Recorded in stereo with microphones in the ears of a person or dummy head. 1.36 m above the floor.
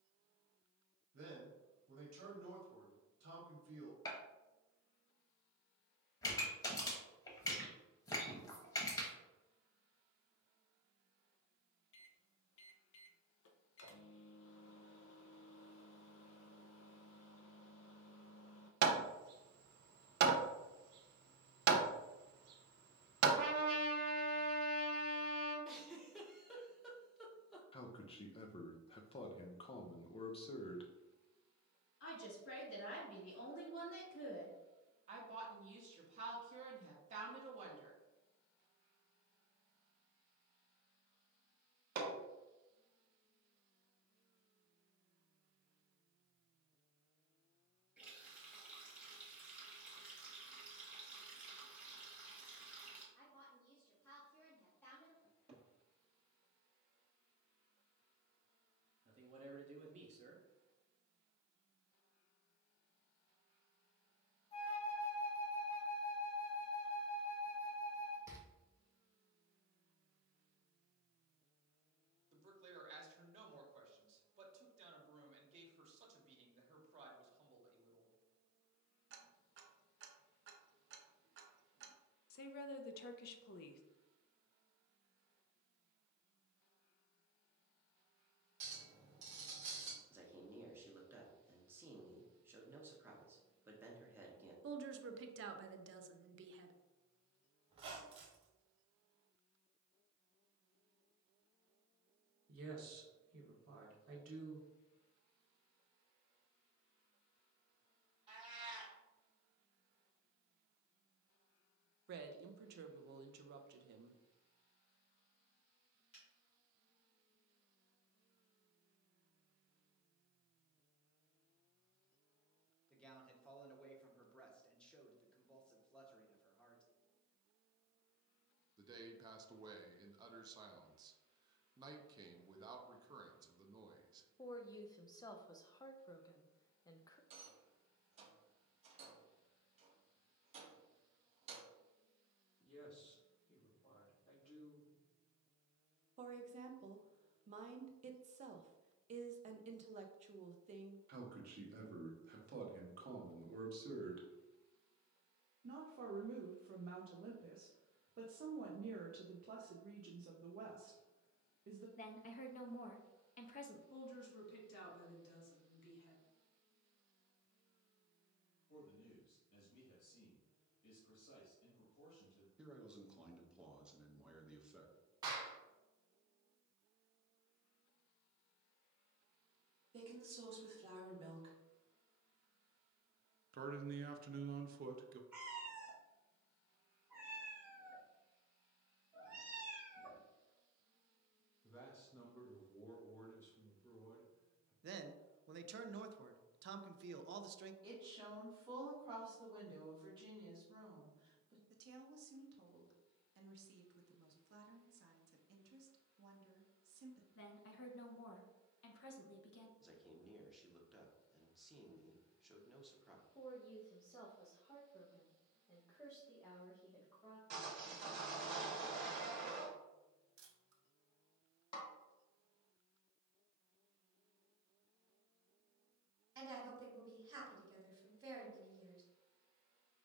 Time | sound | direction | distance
1.1 | a man speaking | 75° right (ahead or behind) | 1.5 m
4.0 | a gunshot | 20° left (ahead or behind) | 0.8 m
6.2 | a pop | 20° left (ahead or behind) | 1.2 m
11.9 | a microwave | 85° left | 0.6 m
18.8 | hammering | 60° right (ahead or behind) | 0.7 m
23.3 | a trumpet | 55° right (ahead or behind) | 1.6 m
25.6 | a giggle | centre (ahead or behind) | 0.9 m
27.7 | a man speaking | 35° left (ahead or behind) | 0.7 m
32.0 | a woman speaking | 75° left (ahead or behind) | 2 m
35.1 | a woman speaking | 40° right (ahead or behind) | 1.5 m
42.0 | hammering | 55° right (ahead or behind) | 1.0 m
48.0 | a running tap | 10° right (ahead or behind) | 1.3 m
53.1 | a woman speaking | 15° left (ahead or behind) | 1.2 m
55.2 | a cupboard door | 35° right (ahead or behind) | 1.1 m
59.0 | a man speaking | 30° right (ahead or behind) | 0.8 m
64.5 | a flute | 40° left (ahead or behind) | 0.8 m
68.3 | a door slam | 15° right (ahead or behind) | 0.5 m
72.3 | a man speaking | 40° right (ahead or behind) | 1.3 m
79.1 | ticking | 60° right (ahead or behind) | 0.6 m
82.3 | a woman speaking | 55° left (ahead or behind) | 0.6 m
88.6 | a clink | 35° right (ahead or behind) | 1.0 m
90.1 | a man speaking | 10° right (ahead or behind) | 0.9 m
94.6 | a woman speaking | 60° right (ahead or behind) | 0.5 m
97.7 | a squeak | 30° right (ahead or behind) | 0.6 m
102.5 | a woman speaking | 70° right (ahead or behind) | 1.7 m
108.3 | a cat meowing | 30° right (ahead or behind) | 1.4 m
112.1 | a woman speaking | 65° right (ahead or behind) | 0.6 m
116.1 | a finger snap | 35° left (ahead or behind) | 2 m
122.9 | a man speaking | 5° left (ahead or behind) | 0.9 m
128.8 | a man speaking | 25° right (ahead or behind) | 0.5 m
134.4 | a woman speaking | 25° left (ahead or behind) | 0.5 m
137.3 | a rattle | 30° right (ahead or behind) | 0.6 m
142.6 | a woman speaking | 30° left (ahead or behind) | 2 m
146.2 | a woman speaking | 40° right (ahead or behind) | 0.6 m
151.1 | a man speaking | 55° right (ahead or behind) | 1.2 m
155.6 | a woman speaking | 50° right (ahead or behind) | 0.7 m
162.0 | a woman speaking | 45° left (ahead or behind) | 0.6 m
163.9 | a woman speaking | 65° left (ahead or behind) | 1.6 m
168.7 | a man speaking | 65° left (ahead or behind) | 1.5 m
172.6 | a man speaking | 5° right (ahead or behind) | 0.6 m
175.2 | a clap | 25° right (ahead or behind) | 1.2 m
179.9 | a woman speaking | 30° right (ahead or behind) | 1.5 m
183.5 | a man speaking | 45° right (ahead or behind) | 0.5 m
185.3 | a cat meowing | 5° right (ahead or behind) | 1.3 m
191.6 | a man speaking | 15° left (ahead or behind) | 0.8 m
194.8 | a man speaking | 60° right (ahead or behind) | 0.6 m
197.8 | a woman speaking | 25° right (ahead or behind) | 1.6 m
201.7 | a woman speaking | 60° right (ahead or behind) | 0.8 m
207.3 | a woman speaking | 75° left (ahead or behind) | 0.9 m
209.8 | a man speaking | centre (ahead or behind) | 0.9 m
213.3 | a woman speaking | 20° left (ahead or behind) | 1.0 m
217.5 | sawing | 60° right (ahead or behind) | 1.9 m
220.4 | a camera shutter | 60° right (ahead or behind) | 1.0 m
221.7 | a snare drum | 30° left (ahead or behind) | 1.0 m
226.3 | a woman speaking | 25° right (ahead or behind) | 1.6 m